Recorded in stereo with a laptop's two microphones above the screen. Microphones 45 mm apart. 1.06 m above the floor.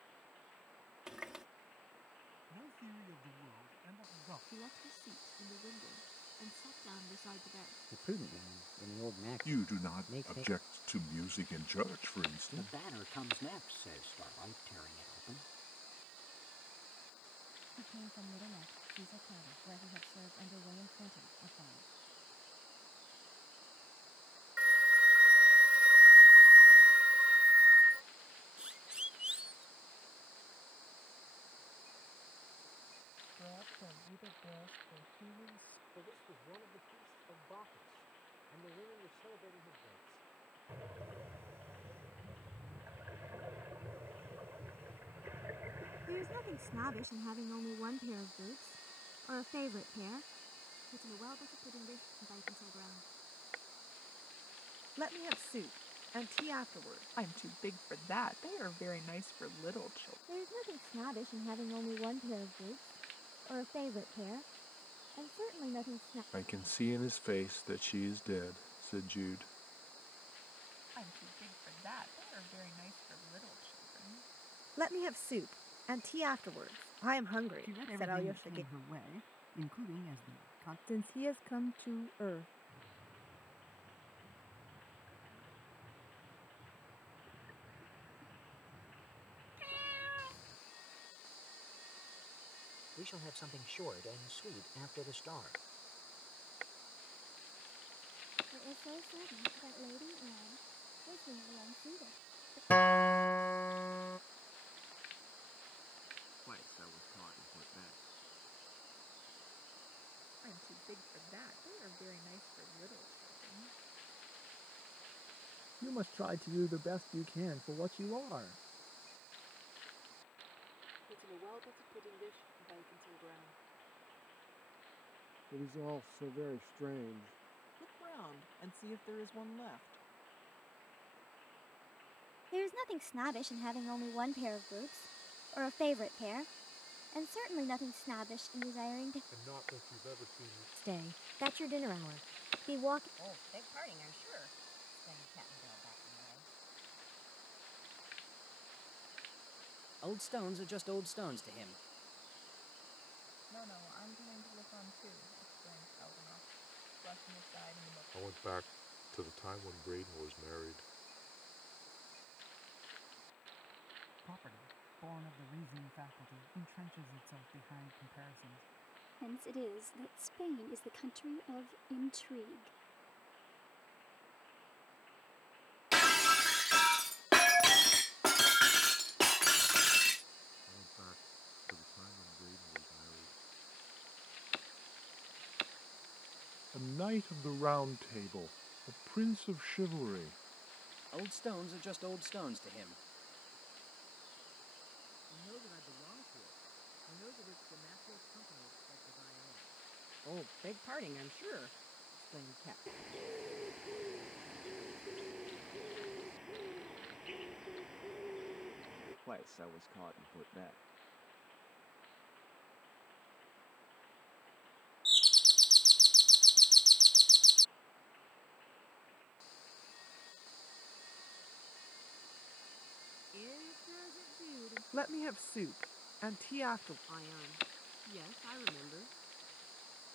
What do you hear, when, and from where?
1.1 s a running tap: 15° right (ahead or behind)
2.5 s a man speaking: 80° right
4.5 s a woman speaking: 10° left (ahead or behind)
7.9 s a man speaking: 15° left (ahead or behind)
9.4 s a man speaking: 65° left (ahead or behind)
12.6 s a man speaking: 45° left (ahead or behind)
17.8 s a woman speaking: 10° right (ahead or behind)
24.6 s a flute: 30° right (ahead or behind)
28.6 s a siren: 20° right (ahead or behind)
33.2 s a woman speaking: 35° left (ahead or behind)
36.0 s a man speaking: 15° left (ahead or behind)
40.7 s breathing: 75° right (ahead or behind)
46.1 s a woman speaking: 85° right
50.9 s a woman speaking: 70° right (ahead or behind)
55.0 s a woman speaking: 70° right (ahead or behind)
57.2 s a woman speaking: 65° left (ahead or behind)
60.3 s a woman speaking: 65° right (ahead or behind)
66.3 s a man speaking: 50° left (ahead or behind)
71.0 s a woman speaking: 35° right (ahead or behind)
74.8 s a woman speaking: 65° right (ahead or behind)
77.6 s a man speaking: 35° right (ahead or behind)
80.9 s a woman speaking: 40° left (ahead or behind)
82.7 s breathing: 20° right (ahead or behind)
89.6 s a cat meowing: 50° right (ahead or behind)
93.0 s a man speaking: 15° left (ahead or behind)
98.5 s a woman speaking: 80° right
102.7 s a guitar: 40° left (ahead or behind)
106.5 s a man speaking: 35° left (ahead or behind)
110.4 s a woman speaking: 85° right
115.8 s a man speaking: 50° right (ahead or behind)
121.1 s a woman speaking: 45° right (ahead or behind)
125.5 s a man speaking: 75° right (ahead or behind)
127.8 s a woman speaking: 55° left (ahead or behind)
132.5 s a woman speaking: 10° right (ahead or behind)
139.3 s a man speaking: 70° right (ahead or behind)
140.8 s a woman speaking: 50° right (ahead or behind)
143.2 s a woman speaking: 35° right (ahead or behind)
150.0 s a man speaking: 5° left (ahead or behind)
153.5 s a woman speaking: 65° left (ahead or behind)
158.1 s a man speaking: 10° left (ahead or behind)
164.2 s a man speaking: 55° right (ahead or behind)
169.2 s a woman speaking: 15° left (ahead or behind)
175.9 s breaking glass: 5° right (ahead or behind)
180.7 s a man speaking: 15° left (ahead or behind)
186.7 s a man speaking: 25° right (ahead or behind)
191.1 s a man speaking: 20° right (ahead or behind)
195.3 s a man speaking: 15° left (ahead or behind)
200.2 s a woman speaking: 35° right (ahead or behind)
202.9 s a bird: 15° right (ahead or behind)
209.3 s a man speaking: 10° left (ahead or behind)
215.1 s a doorbell: 10° left (ahead or behind)
223.3 s a woman speaking: 55° right (ahead or behind)
224.9 s a woman speaking: 45° left (ahead or behind)
227.1 s a man speaking: 15° right (ahead or behind)